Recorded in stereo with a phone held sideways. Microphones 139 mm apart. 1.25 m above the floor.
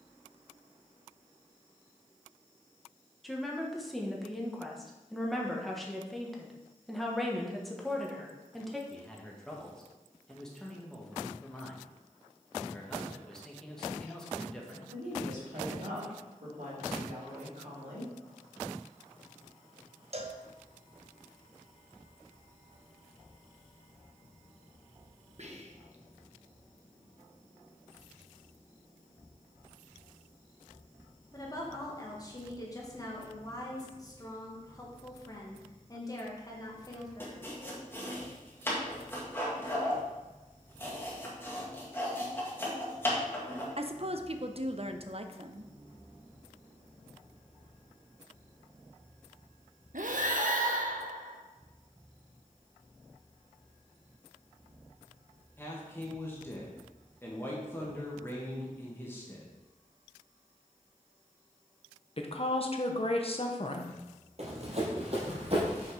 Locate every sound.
3.2 s a woman speaking: centre (ahead or behind), 1.3 m
8.9 s a man speaking: 5° left (ahead or behind), 1.5 m
14.9 s a woman speaking: 75° right (ahead or behind), 3 m
20.1 s a cowbell: 50° right (ahead or behind), 0.6 m
25.4 s whispering: 50° right (ahead or behind), 1.1 m
31.3 s a woman speaking: 25° left (ahead or behind), 1.6 m
37.2 s chopping: 15° left (ahead or behind), 1.7 m
43.8 s a woman speaking: 45° right (ahead or behind), 0.6 m
49.9 s breathing: 75° right (ahead or behind), 0.7 m
55.6 s a man speaking: 15° left (ahead or behind), 1.6 m
62.2 s a woman speaking: 45° left (ahead or behind), 0.9 m
64.4 s running footsteps: 50° right (ahead or behind), 2 m; by 65.9 s 45° right (ahead or behind), 3.5 m